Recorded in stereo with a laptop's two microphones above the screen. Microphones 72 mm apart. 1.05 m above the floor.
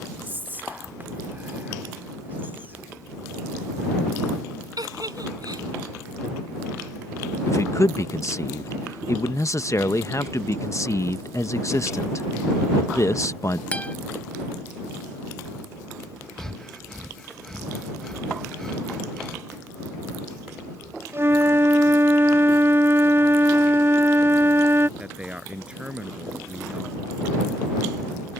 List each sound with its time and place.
0.2 s whispering: 30° right (ahead or behind)
4.8 s a giggle: 65° right (ahead or behind)
7.5 s a man speaking: 45° left (ahead or behind)
13.7 s a guitar: 20° left (ahead or behind)
16.4 s breathing: 10° left (ahead or behind)
21.1 s a flute: 35° right (ahead or behind)
25.0 s a man speaking: 15° right (ahead or behind)